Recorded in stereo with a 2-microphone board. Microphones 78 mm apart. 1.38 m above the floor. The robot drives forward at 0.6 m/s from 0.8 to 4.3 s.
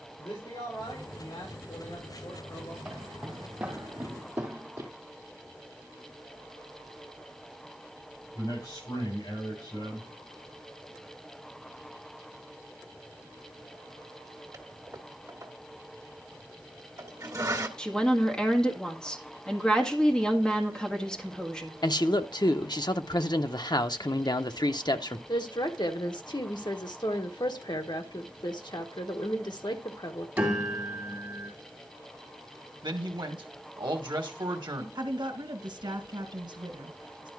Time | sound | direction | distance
0.2 | a man speaking | 75° left (ahead or behind) | 3.5 m
2.9 | footsteps | 10° right (ahead or behind) | 2 m
8.3 | a man speaking | 60° left (ahead or behind) | 7 m
14.5 | a toilet flushing | 45° right (ahead or behind) | 1.5 m
17.8 | a woman speaking | 10° left (ahead or behind) | 1.8 m
21.8 | a man speaking | 65° left (ahead or behind) | 0.6 m
25.3 | a woman speaking | 70° left (ahead or behind) | 1.0 m
30.4 | a piano | 20° right (ahead or behind) | 3 m
32.8 | a man speaking | 75° right (ahead or behind) | 1.5 m
35.0 | a woman speaking | 70° right (ahead or behind) | 1.4 m